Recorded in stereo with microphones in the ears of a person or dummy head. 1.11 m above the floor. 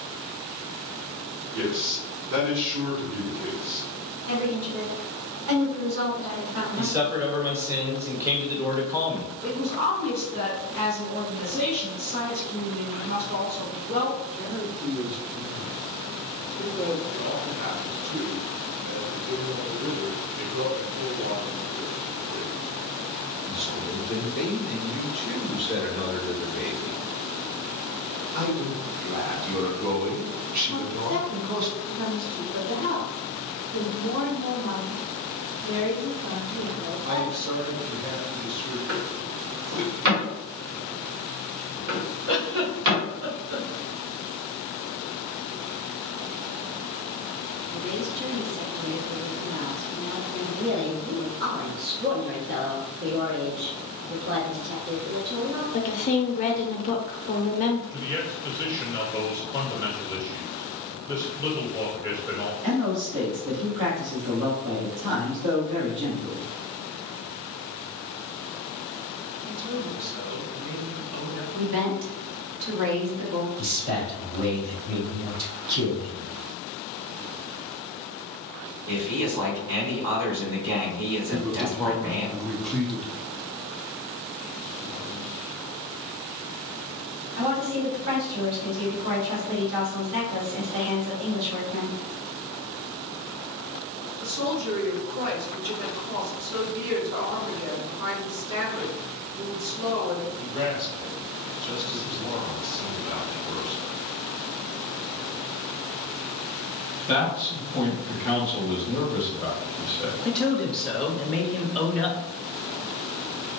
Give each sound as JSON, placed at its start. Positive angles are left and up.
{"t": 1.5, "sound": "a man speaking", "side_deg": -55, "distance_m": 0.9}
{"t": 4.3, "sound": "a woman speaking", "side_deg": -65, "distance_m": 1.5}
{"t": 6.8, "sound": "a man speaking", "side_deg": -15, "distance_m": 1.0}
{"t": 9.4, "sound": "a woman speaking", "side_deg": -40, "distance_m": 1.5}
{"t": 14.3, "sound": "a man speaking", "side_deg": -60, "distance_m": 1.9}
{"t": 17.1, "sound": "a man speaking", "side_deg": -80, "distance_m": 1.8}
{"t": 23.5, "sound": "a man speaking", "side_deg": -70, "distance_m": 1.5}
{"t": 28.3, "sound": "a man speaking", "side_deg": -55, "distance_m": 1.3}
{"t": 30.7, "sound": "a woman speaking", "side_deg": -55, "distance_m": 1.7}
{"t": 37.0, "sound": "a man speaking", "side_deg": -60, "distance_m": 1.7}
{"t": 38.9, "sound": "a drawer", "side_deg": -75, "distance_m": 1.5}
{"t": 42.3, "sound": "a giggle", "side_deg": -65, "distance_m": 1.3}
{"t": 47.7, "sound": "a woman speaking", "side_deg": -35, "distance_m": 0.6}
{"t": 50.5, "sound": "a woman speaking", "side_deg": -50, "distance_m": 0.8}
{"t": 55.7, "sound": "a woman speaking", "side_deg": 45, "distance_m": 0.5}
{"t": 57.9, "sound": "a man speaking", "side_deg": -15, "distance_m": 1.1}
{"t": 62.6, "sound": "a man speaking", "side_deg": -60, "distance_m": 1.1}
{"t": 69.5, "sound": "a man speaking", "side_deg": -70, "distance_m": 0.9}
{"t": 71.5, "sound": "a woman speaking", "side_deg": -70, "distance_m": 1.1}
{"t": 73.6, "sound": "a man speaking", "side_deg": -55, "distance_m": 1.4}
{"t": 78.9, "sound": "a man speaking", "side_deg": -65, "distance_m": 1.7}
{"t": 81.3, "sound": "a man speaking", "side_deg": 0, "distance_m": 0.6}
{"t": 87.3, "sound": "a woman speaking", "side_deg": -70, "distance_m": 1.6}
{"t": 94.2, "sound": "a woman speaking", "side_deg": -75, "distance_m": 1.5}
{"t": 100.4, "sound": "a man speaking", "side_deg": -30, "distance_m": 1.3}
{"t": 107.1, "sound": "a man speaking", "side_deg": 10, "distance_m": 0.9}
{"t": 110.2, "sound": "a man speaking", "side_deg": 0, "distance_m": 0.8}